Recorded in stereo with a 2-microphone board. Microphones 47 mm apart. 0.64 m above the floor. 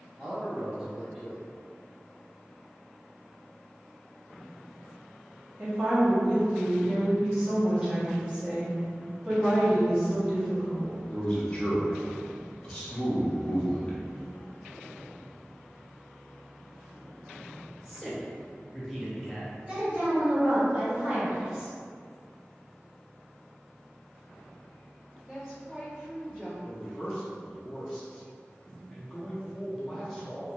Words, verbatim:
Our responsibility. If I were with you, there would be so much I could say, but writing is so difficult. There was a jerk, a smooth movement. Sit, repeated the cat. Bed down on the rug by the fireplace. That's quite true, Jumbo. The reverse of the worst. And going full blast all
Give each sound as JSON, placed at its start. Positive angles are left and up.
{"t": 0.2, "sound": "a man speaking", "side_deg": 0, "distance_m": 1.1}
{"t": 5.6, "sound": "a woman speaking", "side_deg": -20, "distance_m": 0.8}
{"t": 11.1, "sound": "a man speaking", "side_deg": 20, "distance_m": 0.6}
{"t": 17.9, "sound": "a man speaking", "side_deg": -5, "distance_m": 0.6}
{"t": 19.7, "sound": "a woman speaking", "side_deg": -35, "distance_m": 1.4}
{"t": 25.3, "sound": "a woman speaking", "side_deg": -15, "distance_m": 1.4}
{"t": 26.6, "sound": "a man speaking", "side_deg": 5, "distance_m": 0.7}